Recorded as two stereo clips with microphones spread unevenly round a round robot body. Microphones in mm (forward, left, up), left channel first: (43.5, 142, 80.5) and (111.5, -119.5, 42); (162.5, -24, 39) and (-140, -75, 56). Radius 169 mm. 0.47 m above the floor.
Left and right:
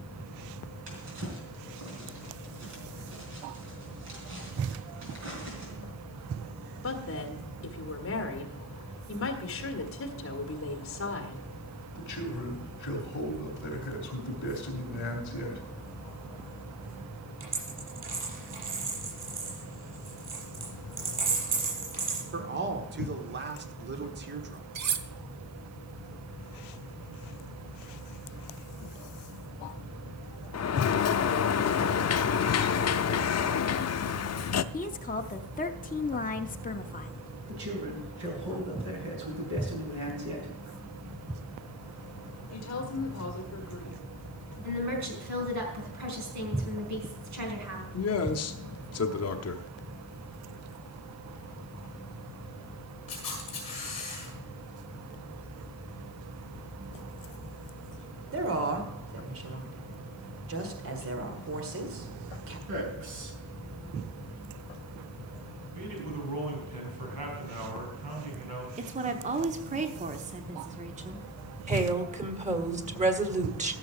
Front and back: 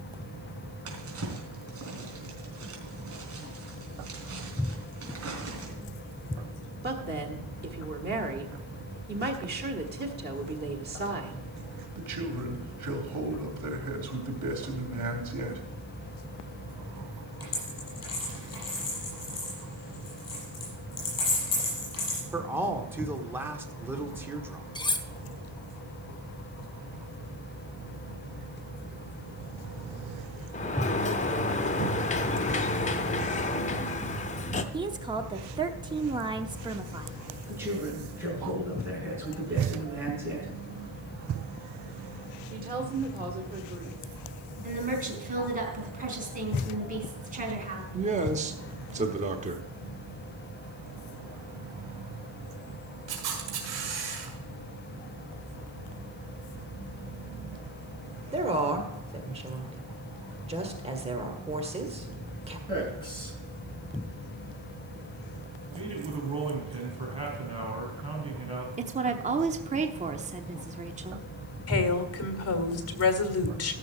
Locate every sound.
0.9 s a drawer: 125° right, 3.5 m
6.8 s a woman speaking: 135° left, 1.7 m
11.9 s a man speaking: 160° left, 3 m
17.4 s a dropped coin: 30° right, 7 m
22.3 s a man speaking: 85° right, 1.4 m
24.8 s cutlery clinking: 65° right, 1.1 m
30.5 s a sliding door: 75° left, 0.6 m
34.7 s a woman speaking: 130° left, 0.7 m
37.5 s a man speaking: 90° right, 6 m
42.5 s a woman speaking: 130° left, 1.6 m
44.6 s a woman speaking: 105° right, 4 m
47.9 s a man speaking: 125° left, 1.0 m
53.1 s a camera shutter: straight behind, 4.5 m
58.3 s a woman speaking: 100° right, 1.7 m
62.7 s a man speaking: 65° right, 6 m
65.7 s a man speaking: 100° right, 5 m
68.8 s a woman speaking: 110° right, 0.9 m
71.7 s a woman speaking: 20° right, 1.9 m